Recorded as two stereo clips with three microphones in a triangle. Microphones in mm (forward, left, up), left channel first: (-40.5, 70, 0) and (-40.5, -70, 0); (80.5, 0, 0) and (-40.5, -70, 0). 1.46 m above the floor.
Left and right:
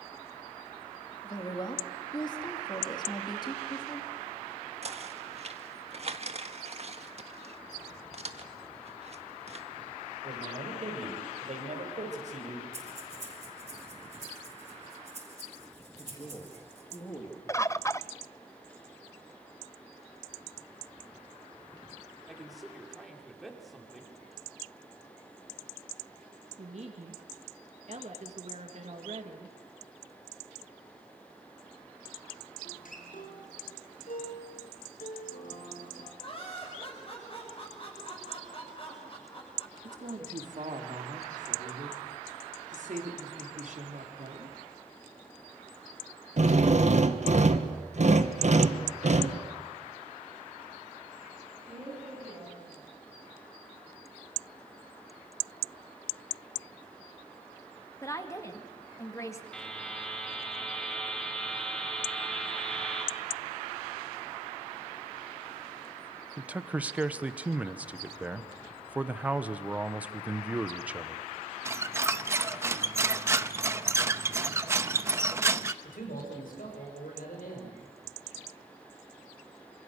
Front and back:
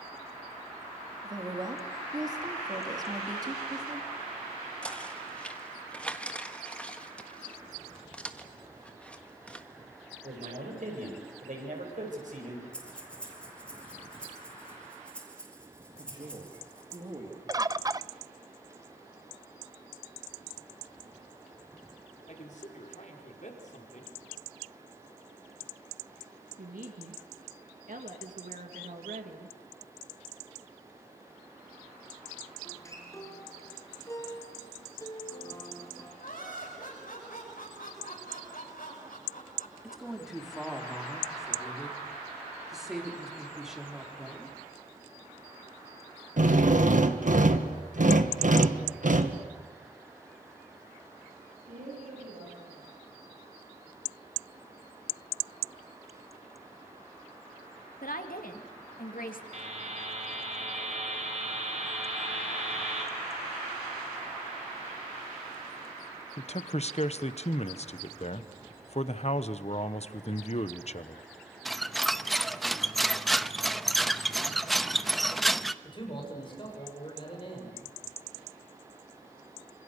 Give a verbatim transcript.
Very well. Your stakeholders might be too busy. With my own opinion, they never could succeed in... Control. Ooh. I can see you're trying to invent something. You needn't. Ella is aware of it already. It's going too far, Mama, said Lily, to say that you think we should not go. But I didn't embrace it. It took her scarcely two minutes to get there, for the houses were almost within view of each other. The tumult and the scuffle were at an end.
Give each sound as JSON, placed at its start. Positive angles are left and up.
{"t": 1.2, "sound": "a woman speaking", "azimuth_deg": 150, "distance_m": 2.5}
{"t": 4.8, "sound": "knocking", "azimuth_deg": -50, "distance_m": 1.5}
{"t": 10.2, "sound": "a man speaking", "azimuth_deg": -125, "distance_m": 8.0}
{"t": 12.7, "sound": "breathing", "azimuth_deg": -55, "distance_m": 4.5}
{"t": 16.0, "sound": "a man speaking", "azimuth_deg": 155, "distance_m": 3.0}
{"t": 17.5, "sound": "a bird", "azimuth_deg": 155, "distance_m": 0.5}
{"t": 22.3, "sound": "a man speaking", "azimuth_deg": 0, "distance_m": 4.5}
{"t": 26.6, "sound": "a woman speaking", "azimuth_deg": -130, "distance_m": 2.5}
{"t": 32.6, "sound": "a guitar", "azimuth_deg": 95, "distance_m": 4.0}
{"t": 36.2, "sound": "laughter", "azimuth_deg": 40, "distance_m": 6.0}
{"t": 39.8, "sound": "a woman speaking", "azimuth_deg": -65, "distance_m": 3.5}
{"t": 46.4, "sound": "a drill", "azimuth_deg": -125, "distance_m": 1.6}
{"t": 51.7, "sound": "a woman speaking", "azimuth_deg": -170, "distance_m": 9.0}
{"t": 58.0, "sound": "a woman speaking", "azimuth_deg": 20, "distance_m": 2.0}
{"t": 59.5, "sound": "a buzzer", "azimuth_deg": 175, "distance_m": 4.0}
{"t": 66.4, "sound": "a man speaking", "azimuth_deg": -10, "distance_m": 1.0}
{"t": 71.7, "sound": "a squeak", "azimuth_deg": -60, "distance_m": 0.7}
{"t": 75.8, "sound": "a man speaking", "azimuth_deg": 85, "distance_m": 7.5}